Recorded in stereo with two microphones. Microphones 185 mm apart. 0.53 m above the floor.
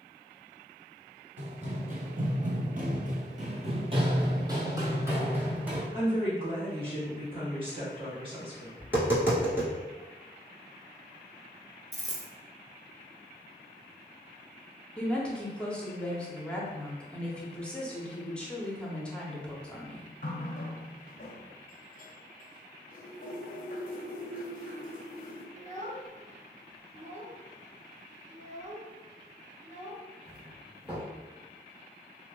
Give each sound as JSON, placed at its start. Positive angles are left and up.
{"t": 1.4, "sound": "running footsteps", "side_deg": -40, "distance_m": 1.1}
{"t": 5.9, "sound": "a woman speaking", "side_deg": -30, "distance_m": 1.3}
{"t": 8.8, "sound": "tapping", "side_deg": -10, "distance_m": 1.3}
{"t": 11.9, "sound": "a dropped coin", "side_deg": -40, "distance_m": 0.6}
{"t": 15.0, "sound": "a woman speaking", "side_deg": 5, "distance_m": 0.7}
{"t": 20.2, "sound": "a running tap", "side_deg": 45, "distance_m": 0.5}
{"t": 25.6, "sound": "a child speaking", "side_deg": -40, "distance_m": 0.7}
{"t": 30.2, "sound": "a doorbell", "side_deg": -10, "distance_m": 1.7}